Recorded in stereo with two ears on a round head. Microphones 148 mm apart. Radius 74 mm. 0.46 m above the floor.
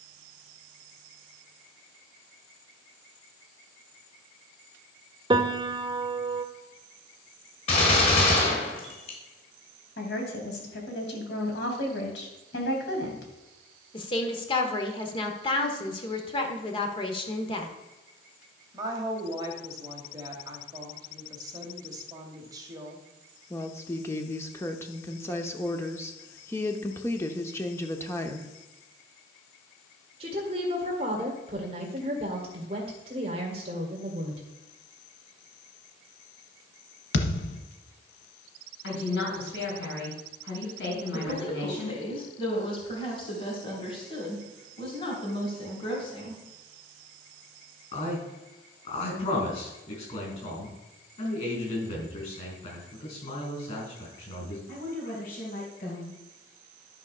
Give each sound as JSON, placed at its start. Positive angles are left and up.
{"t": 5.3, "sound": "a piano", "side_deg": -25, "distance_m": 0.7}
{"t": 7.7, "sound": "a gunshot", "side_deg": 40, "distance_m": 2.5}
{"t": 10.0, "sound": "a woman speaking", "side_deg": 70, "distance_m": 2.5}
{"t": 13.9, "sound": "a woman speaking", "side_deg": 30, "distance_m": 1.3}
{"t": 18.7, "sound": "a woman speaking", "side_deg": -25, "distance_m": 2.0}
{"t": 23.5, "sound": "a woman speaking", "side_deg": 15, "distance_m": 0.9}
{"t": 30.2, "sound": "a woman speaking", "side_deg": -35, "distance_m": 1.7}
{"t": 37.1, "sound": "a thud", "side_deg": 75, "distance_m": 1.0}
{"t": 38.8, "sound": "a woman speaking", "side_deg": 75, "distance_m": 4.5}
{"t": 41.1, "sound": "a woman speaking", "side_deg": 30, "distance_m": 2.5}
{"t": 47.9, "sound": "a man speaking", "side_deg": 40, "distance_m": 4.5}
{"t": 54.7, "sound": "a woman speaking", "side_deg": 60, "distance_m": 2.5}